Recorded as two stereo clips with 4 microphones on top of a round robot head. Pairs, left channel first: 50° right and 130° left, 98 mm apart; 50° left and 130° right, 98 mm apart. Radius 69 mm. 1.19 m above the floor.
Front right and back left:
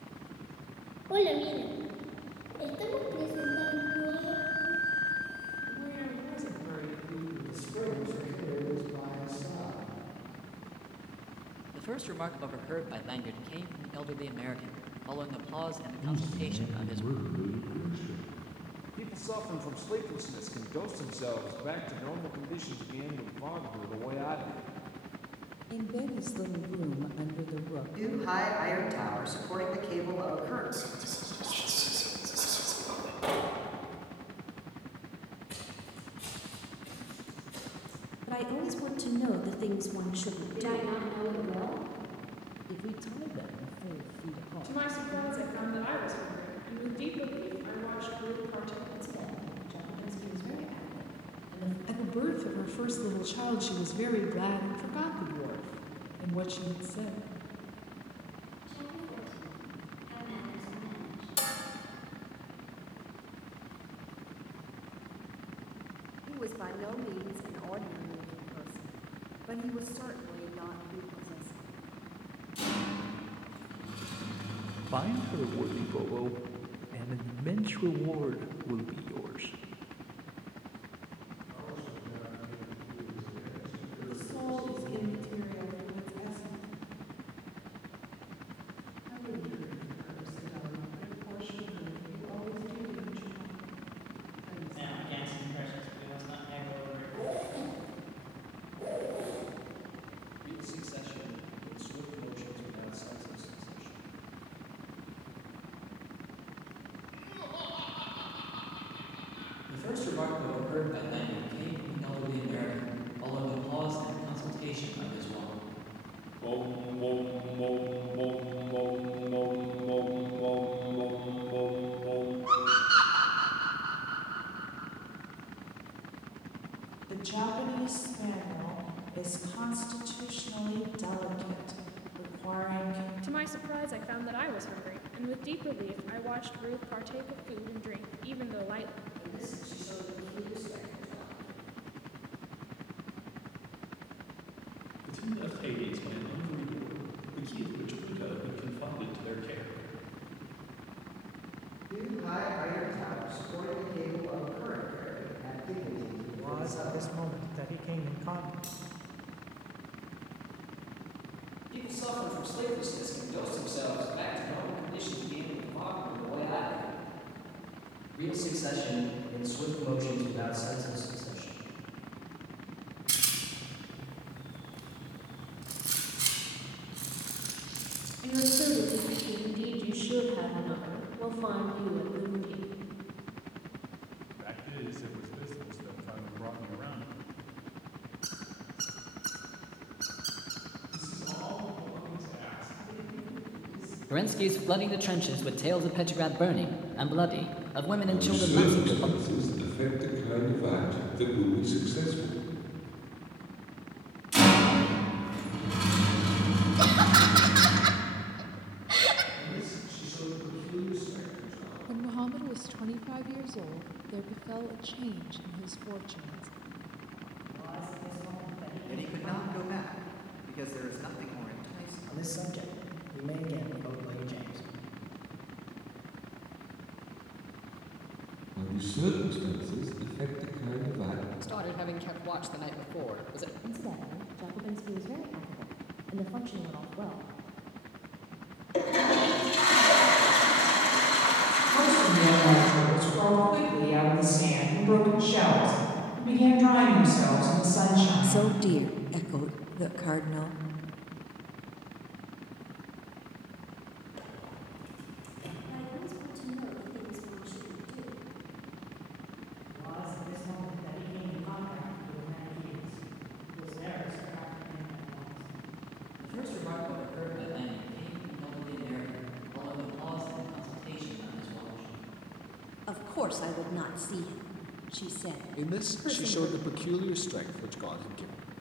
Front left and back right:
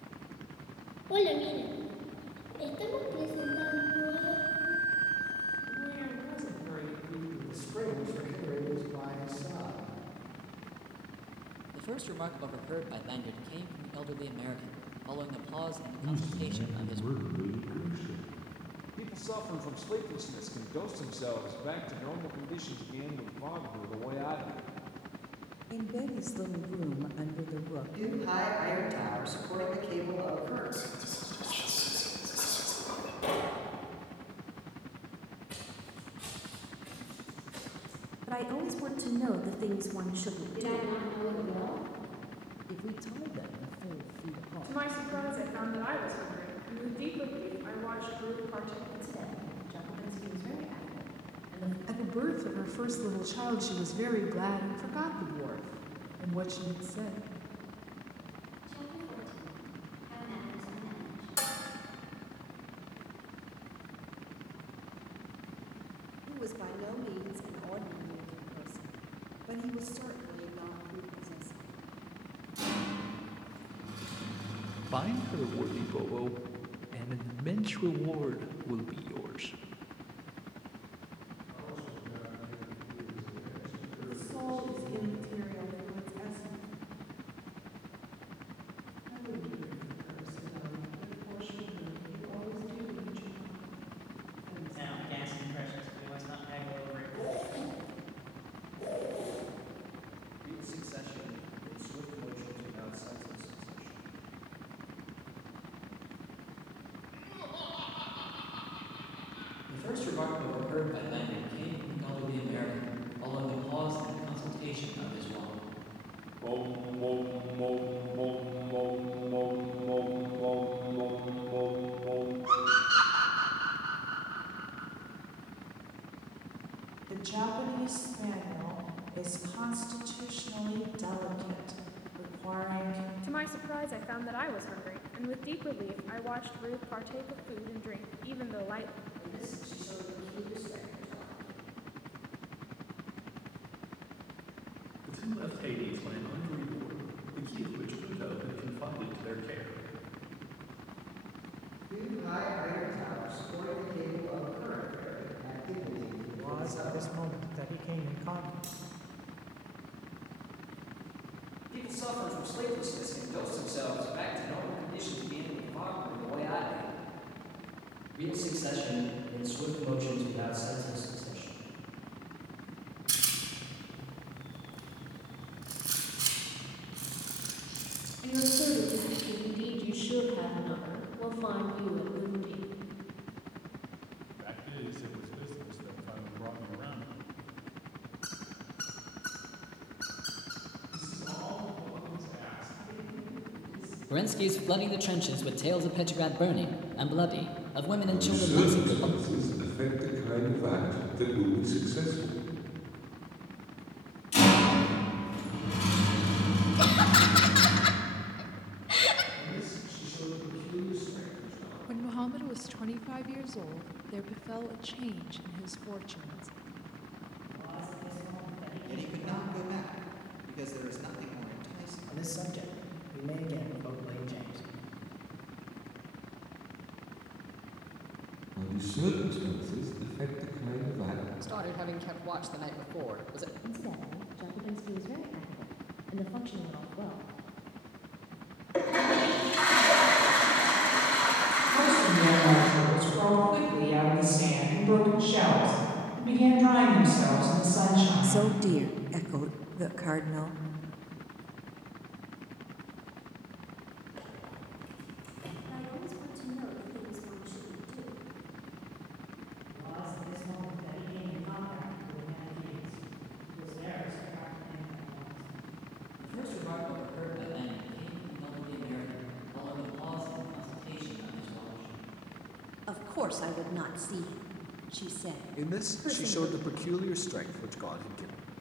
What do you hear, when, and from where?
1.1 s a child speaking: 65° left, 1.1 m; by 4.3 s 10° right, 3 m
3.3 s a flute: 70° left, 5 m
5.7 s a woman speaking: 5° left, 2 m
7.3 s a man speaking: 40° right, 3.5 m
11.8 s a man speaking: 150° right, 0.7 m
16.0 s a man speaking: 10° right, 1.0 m
19.0 s a man speaking: 5° left, 0.7 m
25.7 s a woman speaking: 10° right, 0.9 m
28.0 s a man speaking: 145° right, 2 m
30.7 s whispering: 75° left, 1.0 m
33.2 s knocking: 40° left, 1.4 m
35.5 s footsteps: 25° right, 5.5 m; by 38.0 s 50° right, 5.5 m
38.3 s a woman speaking: 60° right, 1.1 m
40.5 s a woman speaking: 60° left, 3 m
42.7 s a man speaking: straight ahead, 0.6 m
44.6 s a woman speaking: 60° right, 2.5 m
48.9 s a woman speaking: 25° right, 2.5 m
51.9 s a woman speaking: 70° right, 1.1 m
58.7 s a woman speaking: 15° right, 4.5 m
61.4 s dishes clattering: 15° right, 1.5 m
66.3 s a woman speaking: 155° right, 1.0 m
72.5 s a rattle: 75° right, 3 m
74.9 s a man speaking: 145° left, 0.6 m
81.5 s a man speaking: 30° left, 5.5 m
84.0 s a woman speaking: 60° right, 2 m
89.1 s a woman speaking: 130° right, 4 m
94.8 s a man speaking: 10° right, 2.5 m
97.1 s a zipper: 55° left, 1.3 m
100.4 s a man speaking: 60° right, 2 m
107.1 s laughter: straight ahead, 2.5 m
109.7 s a man speaking: 5° left, 3.5 m
116.4 s singing: 70° right, 1.3 m
122.5 s a scream: 165° right, 0.9 m
127.1 s a woman speaking: 85° right, 1.9 m
133.2 s a woman speaking: 125° left, 0.6 m
139.2 s a man speaking: 5° left, 6 m
145.1 s a man speaking: 60° right, 2 m
151.9 s a man speaking: 130° right, 5 m
156.3 s a man speaking: straight behind, 1.1 m
158.6 s cutlery clinking: 125° right, 4.5 m
161.7 s a man speaking: 15° right, 3.5 m
168.2 s a man speaking: 100° right, 4 m
173.1 s a rattle: 175° right, 1.4 m
178.2 s a woman speaking: 65° left, 2 m
184.4 s a man speaking: 175° right, 1.3 m
188.2 s a squeak: 120° left, 1.0 m
190.9 s a man speaking: 75° right, 5 m
192.8 s a woman speaking: 100° right, 3 m
194.1 s a man speaking: 25° left, 0.8 m
198.1 s a man speaking: 65° right, 2.5 m
204.3 s a rattle: 40° left, 3.5 m
206.8 s laughter: 85° left, 0.7 m
209.3 s a man speaking: 45° left, 5 m
211.9 s a woman speaking: 135° left, 0.6 m
217.4 s a man speaking: 130° right, 2.5 m
218.9 s a man speaking: 125° right, 1.3 m
222.1 s a man speaking: straight ahead, 1.7 m
228.6 s a man speaking: 175° left, 1.2 m
231.4 s a man speaking: 80° right, 0.8 m
233.6 s a woman speaking: 70° left, 0.8 m
238.7 s a toilet flushing: 25° right, 1.6 m
241.7 s a woman speaking: 90° right, 4.5 m
248.2 s a woman speaking: 70° right, 0.6 m
254.2 s a squeak: 25° right, 1.9 m
255.7 s a woman speaking: 20° right, 3 m
259.6 s a man speaking: 110° right, 4 m
266.2 s a man speaking: 30° left, 2.5 m
272.9 s a woman speaking: 85° right, 1.0 m
275.6 s a man speaking: 10° right, 0.6 m